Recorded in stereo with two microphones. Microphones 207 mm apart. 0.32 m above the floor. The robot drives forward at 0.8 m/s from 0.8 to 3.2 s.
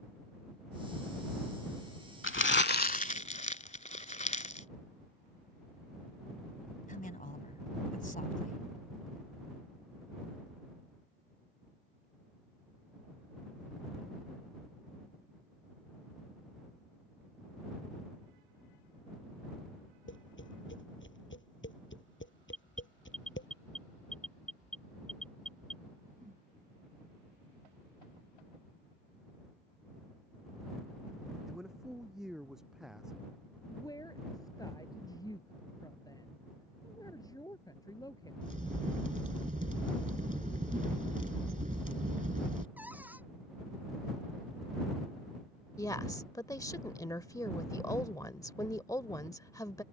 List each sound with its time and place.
2.2 s crumpling: 85° left; by 4.7 s 40° left (ahead or behind)
6.9 s a woman speaking: 40° left (ahead or behind)
20.1 s tapping: 75° left (ahead or behind)
22.5 s an alarm: 40° left (ahead or behind)
26.2 s a whoosh: 45° right (ahead or behind)
31.5 s a man speaking: 5° right (ahead or behind)
33.7 s a woman speaking: 20° left (ahead or behind)
38.4 s a crack: 40° right (ahead or behind)
42.8 s a cupboard door: 10° right (ahead or behind)
45.8 s a woman speaking: 15° left (ahead or behind)